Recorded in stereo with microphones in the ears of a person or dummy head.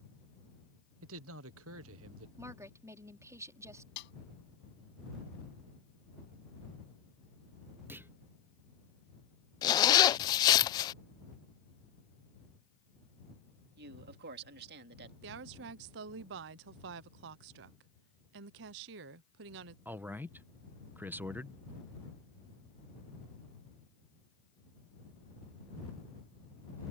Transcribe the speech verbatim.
It did not occur to him that Margaret made an impatient gesture. You, of course, understand the dead. The hours dragged slowly by till five o'clock struck, and the cashier, putting on a... All right, Chris ordered.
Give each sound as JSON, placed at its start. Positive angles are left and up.
{"t": 1.0, "sound": "a man speaking", "side_deg": -80}
{"t": 2.4, "sound": "a woman speaking", "side_deg": -20}
{"t": 4.0, "sound": "a snare drum", "side_deg": 60}
{"t": 7.9, "sound": "a clunk", "side_deg": -5}
{"t": 9.6, "sound": "a zipper", "side_deg": 25}
{"t": 13.8, "sound": "a man speaking", "side_deg": -60}
{"t": 15.2, "sound": "a woman speaking", "side_deg": -60}
{"t": 19.9, "sound": "a man speaking", "side_deg": -5}